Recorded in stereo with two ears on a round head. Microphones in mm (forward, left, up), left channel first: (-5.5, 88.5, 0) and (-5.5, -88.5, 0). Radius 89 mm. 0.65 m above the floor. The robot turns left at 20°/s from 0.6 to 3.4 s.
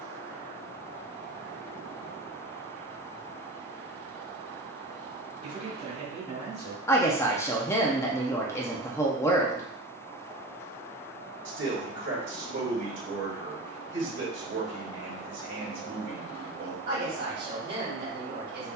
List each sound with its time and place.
5.4 s a man speaking: 30° right (ahead or behind), 2.0 m
6.9 s a woman speaking: 15° left (ahead or behind), 0.7 m
11.4 s a man speaking: 60° right (ahead or behind), 2.5 m
16.9 s a woman speaking: 55° right (ahead or behind), 2.5 m